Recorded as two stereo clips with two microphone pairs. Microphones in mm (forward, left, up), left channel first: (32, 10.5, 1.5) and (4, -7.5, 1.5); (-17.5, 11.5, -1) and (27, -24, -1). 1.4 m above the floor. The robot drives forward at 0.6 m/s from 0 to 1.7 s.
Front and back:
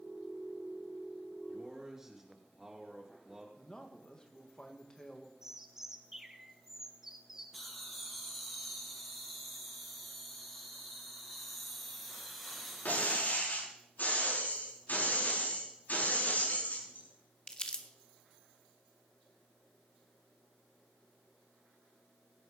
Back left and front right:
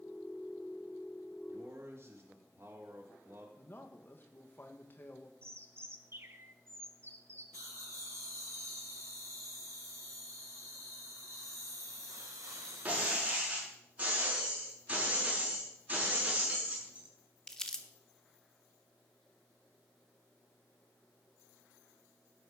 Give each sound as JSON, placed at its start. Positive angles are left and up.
{"t": 1.5, "sound": "a man speaking", "azimuth_deg": -75, "distance_m": 2.5}
{"t": 3.6, "sound": "a man speaking", "azimuth_deg": 95, "distance_m": 1.5}
{"t": 5.4, "sound": "a bird", "azimuth_deg": -75, "distance_m": 1.1}
{"t": 7.5, "sound": "laughter", "azimuth_deg": -60, "distance_m": 1.1}
{"t": 12.8, "sound": "breaking glass", "azimuth_deg": 25, "distance_m": 8.0}
{"t": 17.5, "sound": "crumpling", "azimuth_deg": 70, "distance_m": 1.2}